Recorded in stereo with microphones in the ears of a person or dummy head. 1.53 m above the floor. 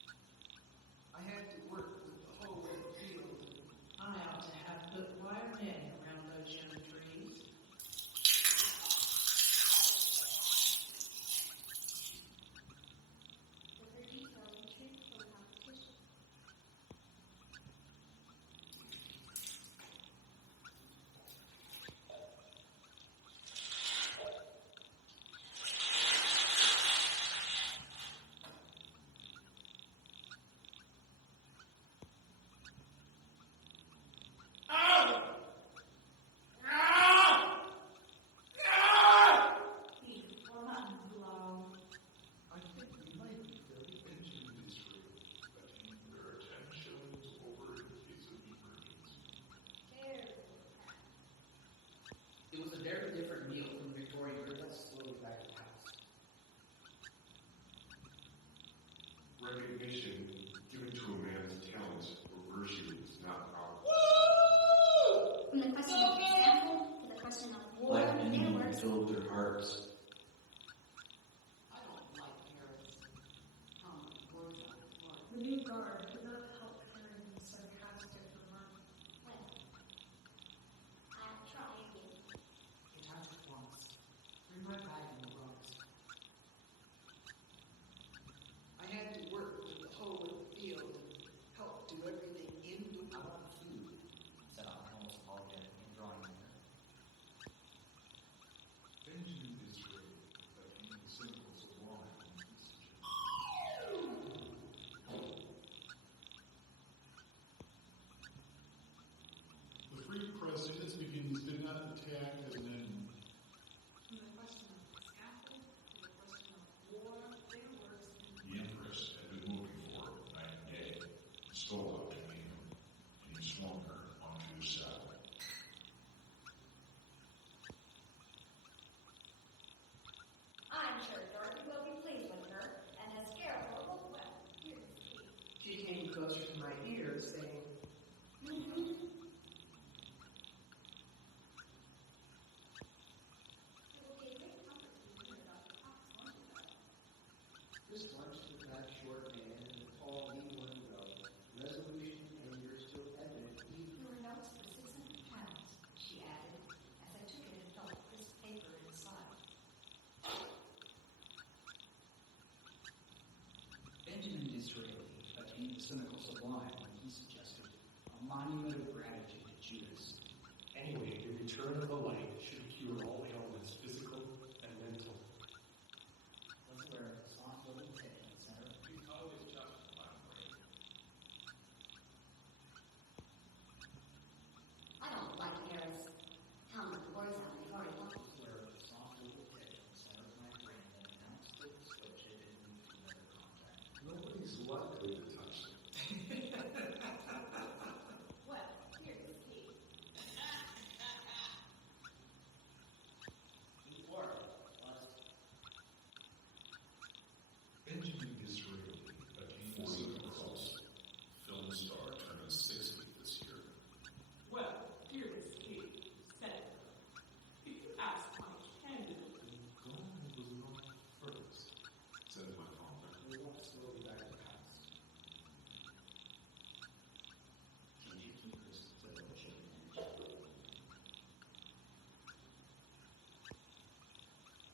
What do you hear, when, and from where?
1.1 s a woman speaking: 60° right (ahead or behind), 0.8 m
2.6 s a gasp: 35° left (ahead or behind), 1.2 m
4.0 s a woman speaking: 65° left (ahead or behind), 1.3 m
7.8 s chewing: 65° right (ahead or behind), 0.7 m
13.8 s a woman speaking: 25° left (ahead or behind), 0.7 m
18.7 s crushing: 75° left (ahead or behind), 1.1 m
22.1 s crumpling: 65° right (ahead or behind), 0.7 m
24.2 s crumpling: 50° left (ahead or behind), 1.6 m
28.4 s a microwave: 5° right (ahead or behind), 1.5 m
34.7 s a scream: 15° right (ahead or behind), 1.3 m
40.0 s a woman speaking: 30° right (ahead or behind), 0.9 m
42.5 s a man speaking: 45° right (ahead or behind), 0.5 m
44.0 s a man speaking: 25° left (ahead or behind), 1.2 m
46.1 s a man speaking: 30° left (ahead or behind), 1.5 m
49.9 s a woman speaking: 70° right (ahead or behind), 0.8 m
52.5 s a man speaking: 45° left (ahead or behind), 0.5 m
54.4 s a man speaking: 15° right (ahead or behind), 1.6 m
59.4 s a man speaking: 50° left (ahead or behind), 1.3 m
63.8 s a shout: 50° left (ahead or behind), 1.2 m
65.5 s a woman speaking: 80° left, 0.7 m
67.9 s a man speaking: 30° left (ahead or behind), 1.8 m
71.7 s a woman speaking: 75° left (ahead or behind), 1.0 m
75.3 s a woman speaking: 10° right (ahead or behind), 1.4 m
79.2 s a woman speaking: 50° left (ahead or behind), 1.3 m
82.9 s a woman speaking: 80° left, 0.9 m
88.8 s a woman speaking: 55° right (ahead or behind), 0.7 m
93.1 s a man speaking: 15° right (ahead or behind), 0.6 m
99.0 s a man speaking: 5° right (ahead or behind), 1.1 m
103.0 s crushing: centre (ahead or behind), 1.4 m
109.9 s a man speaking: 70° left (ahead or behind), 0.7 m
114.1 s a woman speaking: 45° right (ahead or behind), 0.8 m
118.4 s a man speaking: 80° left, 1.4 m
125.4 s a clink: 20° right (ahead or behind), 0.6 m
130.7 s a woman speaking: 35° left (ahead or behind), 0.6 m
134.1 s a woman speaking: 15° right (ahead or behind), 1.4 m
135.6 s a woman speaking: centre (ahead or behind), 1.6 m
138.4 s a child speaking: 10° right (ahead or behind), 0.8 m
143.9 s a woman speaking: 45° right (ahead or behind), 0.6 m
147.9 s a man speaking: 20° right (ahead or behind), 1.6 m
154.0 s a woman speaking: 10° left (ahead or behind), 0.8 m
160.2 s a pop: 35° right (ahead or behind), 1.5 m
164.1 s a man speaking: 5° left (ahead or behind), 1.5 m
170.7 s a man speaking: 40° right (ahead or behind), 0.8 m
176.7 s a man speaking: 20° right (ahead or behind), 1.5 m
178.8 s a woman speaking: 50° right (ahead or behind), 0.7 m
185.0 s a woman speaking: 50° left (ahead or behind), 1.1 m
188.1 s a man speaking: 55° left (ahead or behind), 0.7 m
194.0 s a man speaking: 70° right (ahead or behind), 0.6 m
195.9 s a giggle: 45° right (ahead or behind), 0.7 m
198.4 s a woman speaking: 25° left (ahead or behind), 0.8 m
200.2 s laughter: 65° right (ahead or behind), 0.6 m
203.8 s a man speaking: 75° left (ahead or behind), 1.0 m
207.8 s a man speaking: 55° right (ahead or behind), 0.8 m
209.6 s a man speaking: 55° right (ahead or behind), 0.7 m
214.5 s a woman speaking: 65° left (ahead or behind), 0.7 m
219.4 s a man speaking: 70° left (ahead or behind), 0.8 m
223.2 s a man speaking: 70° left (ahead or behind), 1.2 m
228.0 s a man speaking: 50° right (ahead or behind), 1.1 m
230.0 s a whoosh: 35° right (ahead or behind), 0.5 m